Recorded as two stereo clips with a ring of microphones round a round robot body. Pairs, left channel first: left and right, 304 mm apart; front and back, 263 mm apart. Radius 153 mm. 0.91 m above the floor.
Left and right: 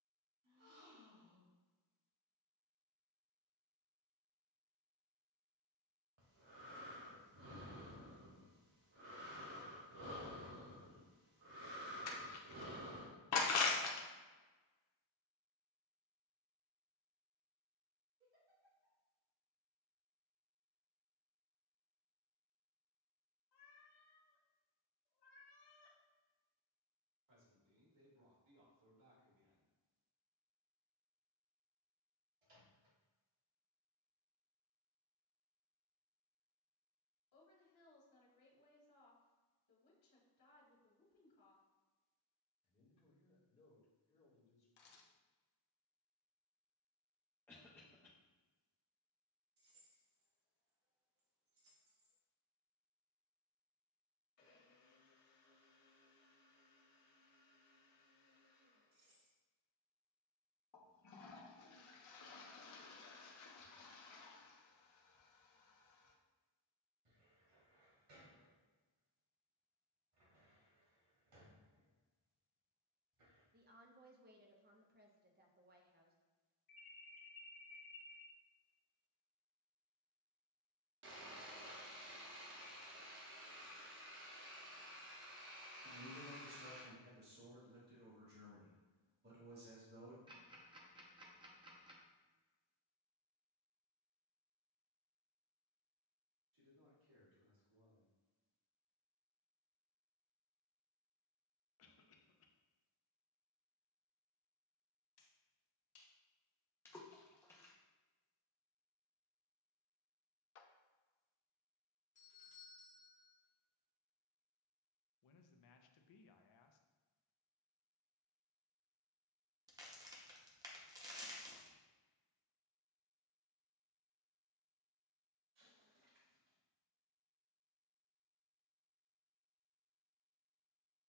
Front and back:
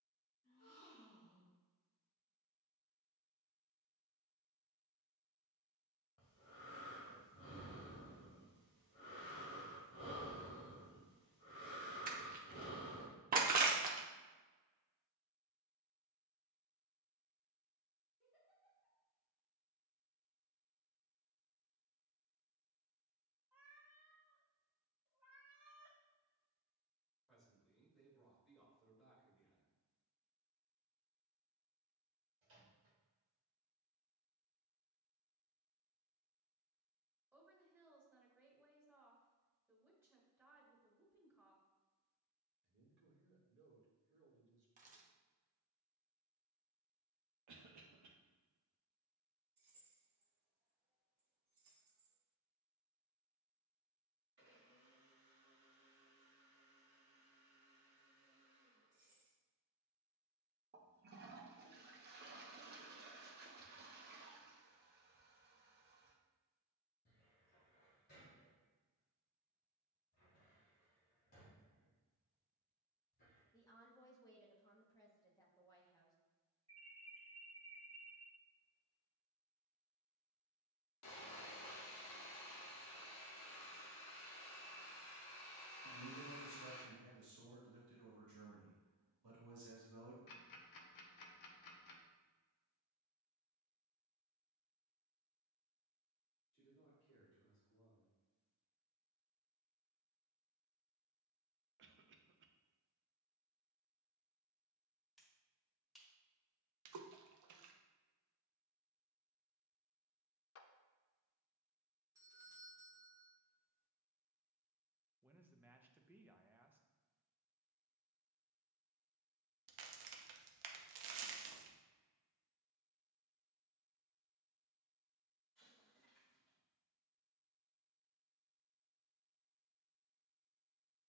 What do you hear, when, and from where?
0.4 s a gasp: 60° right, 1.7 m
6.2 s breathing: 70° right, 1.9 m
12.1 s crushing: 125° left, 0.8 m
18.2 s a giggle: 90° right, 1.6 m
23.5 s a cat meowing: 100° left, 1.5 m
27.3 s a man speaking: 90° right, 1.7 m
32.4 s a microwave: 125° right, 1.7 m
37.3 s a woman speaking: 100° left, 1.9 m
42.6 s a man speaking: 155° left, 1.3 m
44.8 s a camera shutter: 130° left, 0.8 m
47.5 s a cough: 175° left, 0.7 m
49.6 s keys jangling: 140° right, 1.1 m
54.4 s a blender: 135° left, 1.8 m
58.9 s keys jangling: 115° right, 1.7 m
60.7 s a toilet flushing: 125° left, 0.9 m
67.0 s a cupboard door: 65° right, 1.9 m
73.5 s a woman speaking: 65° right, 0.7 m
76.7 s an alarm: 115° left, 1.7 m
81.0 s sawing: 35° right, 0.8 m
85.8 s a man speaking: 150° right, 1.4 m
90.3 s ticking: 15° right, 0.6 m
96.5 s a man speaking: 75° right, 1.6 m
101.8 s a cough: 135° left, 0.7 m
105.2 s a finger snap: 90° left, 1.6 m
106.8 s a splash: 170° left, 0.6 m
110.5 s a clap: 40° left, 0.5 m
112.2 s a doorbell: 120° left, 1.0 m
115.2 s a man speaking: 95° left, 0.6 m
119.7 s a crack: 170° right, 0.6 m
125.5 s an explosion: 90° right, 1.7 m